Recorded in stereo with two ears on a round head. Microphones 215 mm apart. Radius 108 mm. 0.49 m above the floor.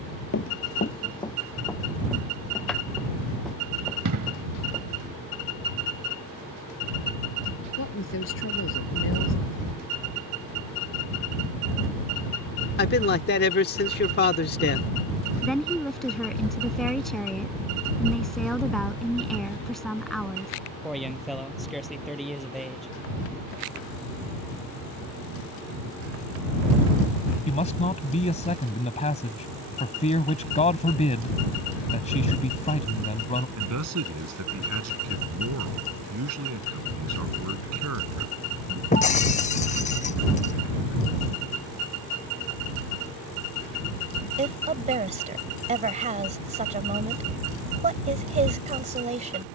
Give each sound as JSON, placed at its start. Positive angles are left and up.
{"t": 0.3, "sound": "running footsteps", "side_deg": 50}
{"t": 4.0, "sound": "an explosion", "side_deg": -75}
{"t": 7.8, "sound": "a woman speaking", "side_deg": 60}
{"t": 12.8, "sound": "a man speaking", "side_deg": 45}
{"t": 15.4, "sound": "a woman speaking", "side_deg": 0}
{"t": 20.8, "sound": "a man speaking", "side_deg": 0}
{"t": 27.5, "sound": "a man speaking", "side_deg": 30}
{"t": 33.6, "sound": "a man speaking", "side_deg": -70}
{"t": 38.9, "sound": "breaking glass", "side_deg": 30}
{"t": 44.4, "sound": "a woman speaking", "side_deg": -30}